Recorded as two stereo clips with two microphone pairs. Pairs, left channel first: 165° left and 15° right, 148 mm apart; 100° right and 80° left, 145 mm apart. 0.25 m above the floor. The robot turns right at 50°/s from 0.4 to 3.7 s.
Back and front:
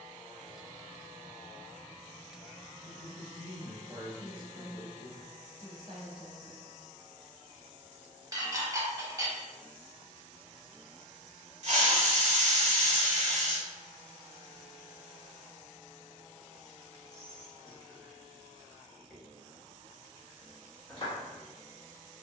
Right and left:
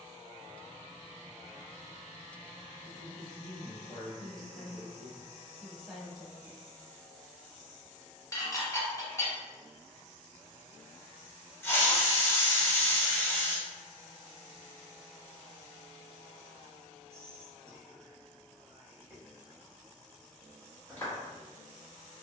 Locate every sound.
2.8 s a man speaking: 125° right, 0.9 m; by 5.2 s 80° right, 0.9 m
4.2 s a woman speaking: 10° right, 1.1 m
8.3 s dishes clattering: 55° right, 0.7 m
11.6 s a hiss: 30° right, 0.7 m
17.1 s whispering: 90° left, 1.0 m
21.0 s a clap: 170° right, 1.3 m